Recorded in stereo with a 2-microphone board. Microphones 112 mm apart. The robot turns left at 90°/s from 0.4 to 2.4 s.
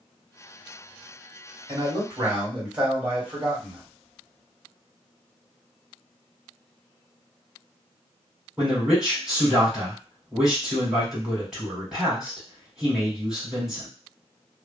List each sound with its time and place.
1.7 s a man speaking: 100° right, 2.0 m; by 3.8 s 165° right, 2.0 m
8.6 s a man speaking: 5° right (ahead or behind), 2.0 m